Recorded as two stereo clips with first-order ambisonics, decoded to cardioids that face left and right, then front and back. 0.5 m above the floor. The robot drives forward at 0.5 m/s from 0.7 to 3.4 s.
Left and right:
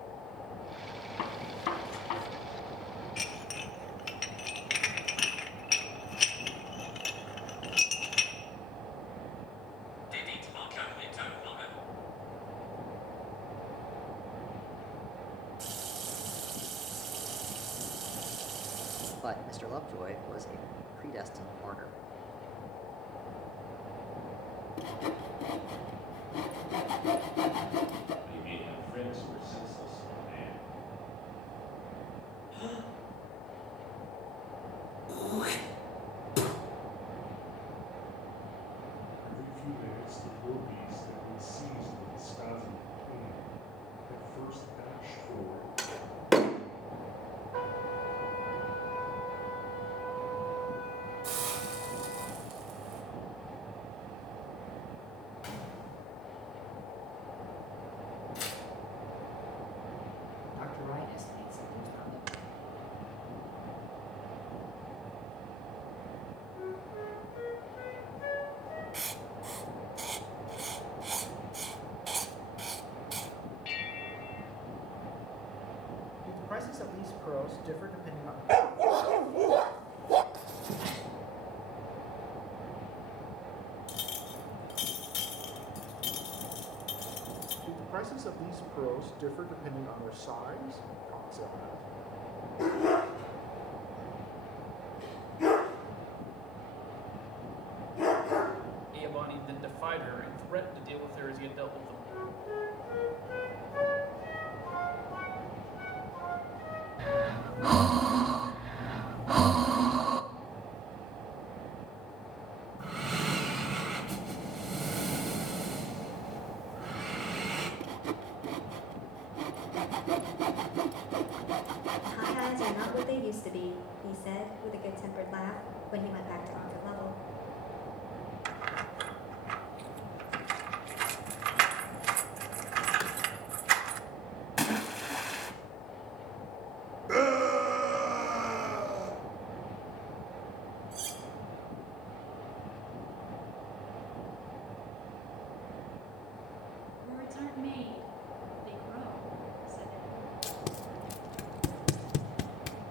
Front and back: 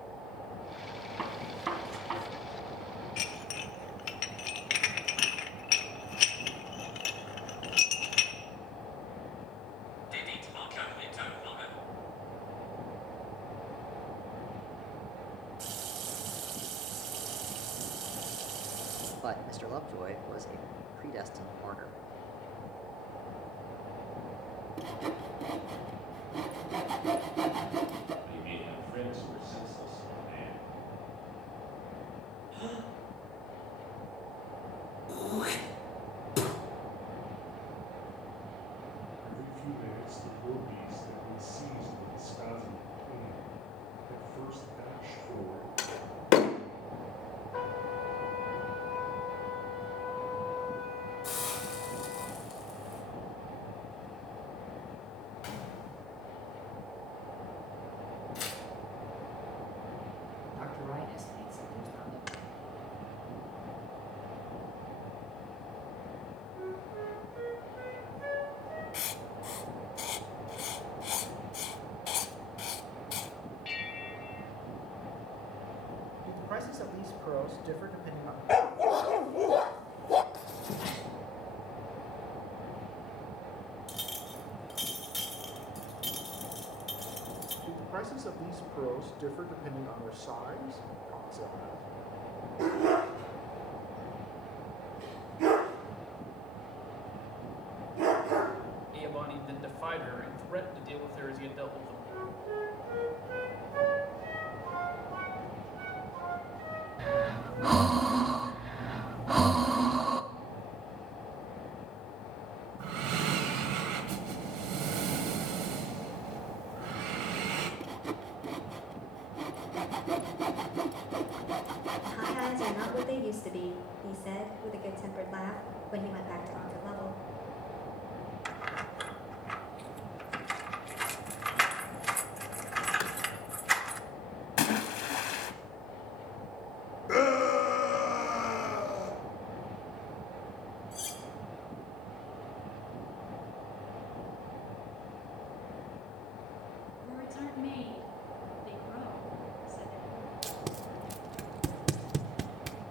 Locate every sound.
1.2 s a gunshot: 100° left, 1.8 m; by 2.3 s 115° left, 2.0 m
3.2 s dishes clattering: 25° left, 0.9 m; by 8.3 s 30° left, 0.8 m
10.1 s whispering: 45° left, 3 m
15.6 s a running tap: 145° right, 1.7 m
19.2 s a man speaking: 175° right, 0.8 m
24.8 s sawing: 115° left, 1.1 m
28.2 s a man speaking: 175° left, 3.5 m
32.5 s a gasp: 130° left, 7.5 m
35.1 s throat clearing: 55° left, 2.5 m
39.2 s a man speaking: 110° left, 6.5 m
45.8 s a door slam: straight ahead, 1.4 m
47.5 s a trumpet: 50° right, 3 m
51.2 s a hiss: 55° right, 2.5 m
55.4 s a gunshot: 35° left, 2.5 m
58.4 s tearing paper: 50° left, 2.5 m
60.6 s a man speaking: 95° left, 4 m
62.3 s snoring: 75° right, 1.2 m
66.5 s a flute: 105° left, 5.5 m
68.9 s writing: 20° right, 0.5 m
73.7 s a bell: 65° left, 0.6 m
76.3 s a man speaking: 175° left, 2.5 m
78.5 s a dog barking: 60° right, 0.5 m
80.3 s writing: 45° right, 4.5 m
83.9 s a clink: 85° left, 1.2 m
87.7 s a man speaking: 120° right, 1.7 m
92.6 s a dog barking: 145° left, 4 m
98.9 s a man speaking: 100° right, 2.5 m
102.1 s a flute: 160° left, 6 m
107.0 s breathing: 125° right, 0.6 m
112.8 s breathing: 170° right, 1.8 m
117.8 s sawing: 110° right, 0.6 m
122.0 s a woman speaking: 85° left, 1.5 m
128.4 s keys jangling: 95° right, 0.6 m
133.0 s a clap: 35° left, 1.5 m
134.6 s a splash: 5° left, 1.0 m
137.1 s a shout: 35° right, 1.7 m
140.9 s cutlery clinking: 50° right, 1.9 m
147.0 s a woman speaking: 40° right, 7 m
150.4 s tape being pulled: 110° left, 0.7 m